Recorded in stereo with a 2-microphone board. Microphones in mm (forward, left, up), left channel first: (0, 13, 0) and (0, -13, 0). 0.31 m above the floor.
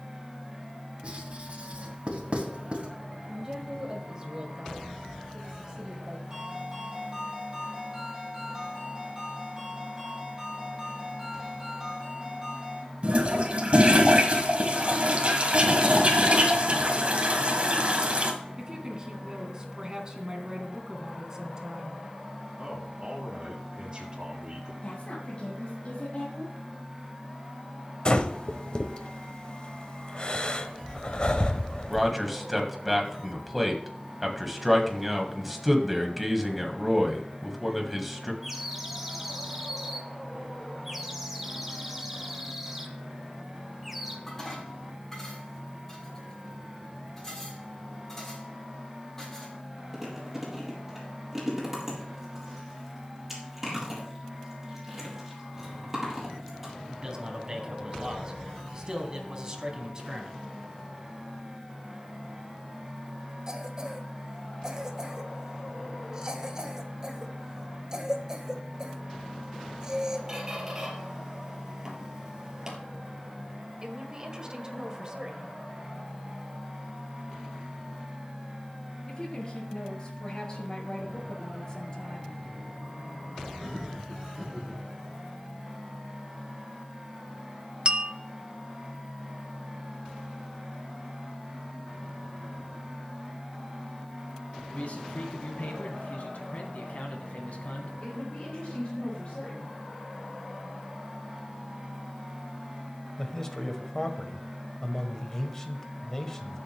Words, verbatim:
General of Israel died. He was succeeded by If you can keep notes, perhaps you might write a book about it sometime. Oh, all right, answered Tom Week. That's not forgiveness, is it, Edward? Roger stepped back from the plate after striking out and stood there gazing at Roy with one of his strict... does not obey Kepler's laws. Still, it was a striking experiment. It would be interesting to know for certain. If you can keep notes, perhaps you might write a book about it sometime. Recent freak of your paper and refusing to print the account of the famous con. It would be interesting to know for certain. The history of property among the ancient nations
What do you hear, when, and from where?
1.0 s writing: 50° right (ahead or behind), 2.5 m
3.3 s a woman speaking: 30° right (ahead or behind), 1.1 m
6.3 s a ringtone: 20° right (ahead or behind), 6.5 m
13.0 s a toilet flushing: 50° right (ahead or behind), 1.9 m
18.6 s a woman speaking: 30° right (ahead or behind), 2.5 m
22.6 s a man speaking: 30° right (ahead or behind), 5.5 m
24.8 s a woman speaking: 50° left (ahead or behind), 3 m
28.1 s breathing: 35° left (ahead or behind), 1.0 m
31.9 s a man speaking: 5° right (ahead or behind), 2 m
38.4 s a bird: 10° right (ahead or behind), 1.8 m
44.3 s dishes clattering: 15° left (ahead or behind), 8.5 m
49.9 s chewing: 5° right (ahead or behind), 7 m
56.9 s a man speaking: 30° right (ahead or behind), 2 m
63.5 s a cough: 30° right (ahead or behind), 1.6 m
70.3 s a squeak: 25° right (ahead or behind), 3 m
73.8 s a woman speaking: 30° right (ahead or behind), 1.5 m
79.1 s a woman speaking: 30° left (ahead or behind), 5 m
83.6 s laughter: 15° right (ahead or behind), 4.5 m
87.8 s a bell: 40° right (ahead or behind), 0.7 m
94.7 s a man speaking: 65° left (ahead or behind), 2.5 m
98.0 s a woman speaking: 30° left (ahead or behind), 7 m
103.2 s a man speaking: 20° left (ahead or behind), 1.5 m